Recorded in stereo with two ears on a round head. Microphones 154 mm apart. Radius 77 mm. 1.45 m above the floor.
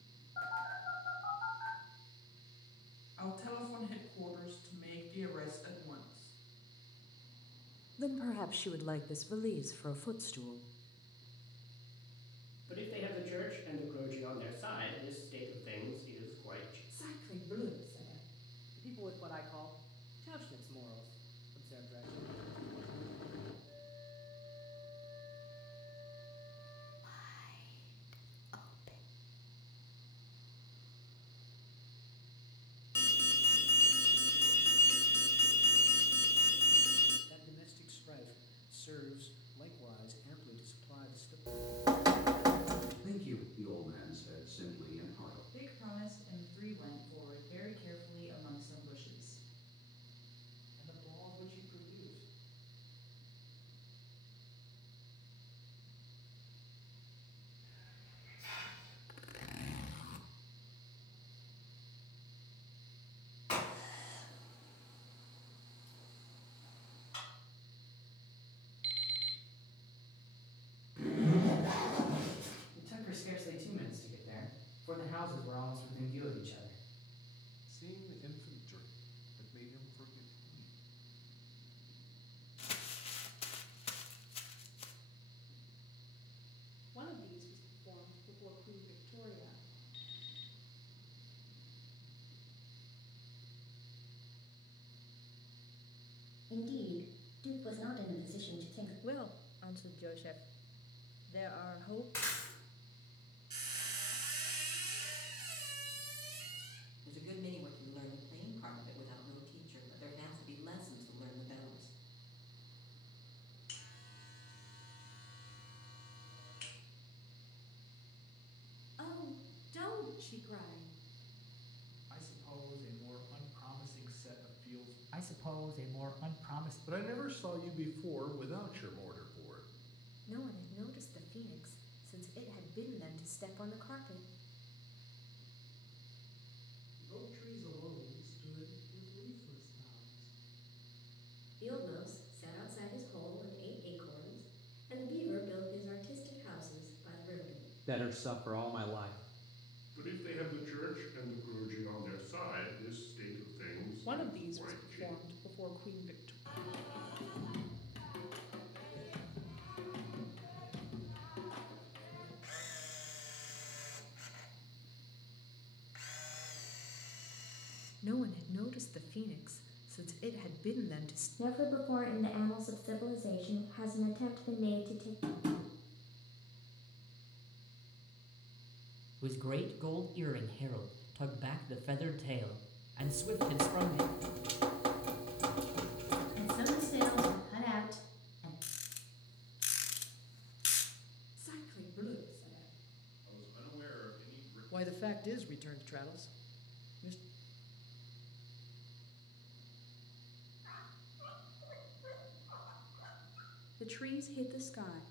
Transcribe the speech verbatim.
I'll telephone headquarters to make the arrest at once. Then perhaps she would like this valise for a footstool. But if they have the church and the clergy on their side, this state of things is quite... Sacre bleu, sir. The people with what I call Tauschnitz morals. Observe direction. Wide open. That domestic strife serves likewise amply to supply the slip. Thank you, the old man said simply and heartily. Dick promised, and the three went forward very carefully among some bushes. And the ball which he produced. Scarcely two minutes to get there, for the houses were almost within view of each other. Seeing the infant journey had made him forget to eat. One of these was performed before Queen Victoria. Indeed, Duke was not in a position to think. Well, answered Joseph, there are hopes. There's a good many what can learn playing part of it without no teacher, but there has to be lessons to learn the bells. Oh, don't, she cried. I suppose a more unpromising set of fields. I suppose a more unpromising. But I never saw you before without your mortar board. No one had noticed the phoenix, since it had bidden them to step on the carpet. Oak trees alone stood with leafless boughs. The old mouse sat outside his hole and ate acorns, and the beaver built his artistic houses by the river. Better suffer all my life. But if they have the church and the clergy on their side, this state of things... One of these was performed cheap. Before Queen Victoria. No one had noticed the phoenix, since it had bidden them to... Never before in the annals of civilization has an attempt been made to take... Whose great gold earring herald tugged back the feathered tail, and swift had sprung it. And some of the sails were cut out, and... Sacre bleu, said I. I was unaware of any... Why, the fact is, returned Traddles, Mister The trees hid the sky.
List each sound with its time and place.
0.4 s a phone buzzing: 15° left (ahead or behind), 3.5 m
3.2 s a woman speaking: 80° left, 3 m
8.0 s a woman speaking: 15° left (ahead or behind), 0.5 m
12.7 s a man speaking: 35° left (ahead or behind), 3.5 m
16.9 s a woman speaking: 10° left (ahead or behind), 3.5 m
18.8 s a man speaking: 5° right (ahead or behind), 0.8 m
22.0 s boiling: 80° left, 0.8 m
23.6 s a flute: centre (ahead or behind), 4 m
27.0 s whispering: 55° left (ahead or behind), 0.7 m
33.0 s an alarm: 15° left (ahead or behind), 0.7 m
37.3 s a man speaking: 30° left (ahead or behind), 1.1 m
41.5 s dripping: 20° right (ahead or behind), 0.7 m
43.0 s a man speaking: 5° right (ahead or behind), 5 m
45.5 s a woman speaking: 80° left, 2 m
50.8 s a man speaking: 40° left (ahead or behind), 4.5 m
57.6 s a hiss: 15° left (ahead or behind), 4 m
59.1 s a zipper: 45° left (ahead or behind), 0.6 m
63.5 s a crack: 35° left (ahead or behind), 5 m
68.8 s an alarm clock: 30° right (ahead or behind), 1.1 m
71.0 s a zipper: 10° right (ahead or behind), 3.5 m
72.8 s a man speaking: 40° left (ahead or behind), 3 m
77.7 s a man speaking: 20° left (ahead or behind), 1.1 m
82.6 s crumpling: 35° left (ahead or behind), 0.7 m
86.9 s a woman speaking: 50° left (ahead or behind), 2.5 m
89.9 s an alarm clock: 40° left (ahead or behind), 2.0 m
96.5 s a woman speaking: 25° left (ahead or behind), 2 m
99.0 s a woman speaking: 55° left (ahead or behind), 0.5 m
102.1 s breaking glass: 15° left (ahead or behind), 2.5 m
103.5 s a squeak: 25° right (ahead or behind), 1.5 m
107.0 s a man speaking: 30° left (ahead or behind), 3.5 m
113.7 s a buzzer: 60° left (ahead or behind), 2.0 m
119.0 s a woman speaking: 60° left (ahead or behind), 1.6 m
122.1 s a man speaking: 15° right (ahead or behind), 2 m
125.1 s a man speaking: 20° right (ahead or behind), 0.8 m
126.9 s a man speaking: 10° right (ahead or behind), 1.3 m
130.3 s a woman speaking: 15° left (ahead or behind), 1.2 m
137.0 s a woman speaking: 5° left (ahead or behind), 3.5 m
141.6 s a woman speaking: 65° left (ahead or behind), 3.5 m
147.9 s a man speaking: 20° right (ahead or behind), 0.5 m
149.9 s a man speaking: 50° left (ahead or behind), 3 m
154.1 s a woman speaking: 40° left (ahead or behind), 0.8 m
156.4 s singing: 40° left (ahead or behind), 1.1 m
162.4 s a camera shutter: 75° left (ahead or behind), 0.9 m
168.0 s a woman speaking: 55° left (ahead or behind), 0.7 m
171.4 s a woman speaking: 75° left (ahead or behind), 0.7 m
175.2 s tapping: 30° right (ahead or behind), 1.4 m
179.2 s a man speaking: 40° right (ahead or behind), 0.7 m
183.0 s dripping: 35° right (ahead or behind), 0.6 m
186.4 s a woman speaking: 70° left (ahead or behind), 1.2 m
188.6 s a rattle: 75° left (ahead or behind), 0.7 m
191.4 s a woman speaking: 85° left, 1.3 m
193.2 s a man speaking: 50° left (ahead or behind), 3.5 m
194.7 s a man speaking: 70° left (ahead or behind), 0.6 m
200.6 s a squeak: 50° left (ahead or behind), 1.8 m
203.8 s a woman speaking: 70° left (ahead or behind), 0.8 m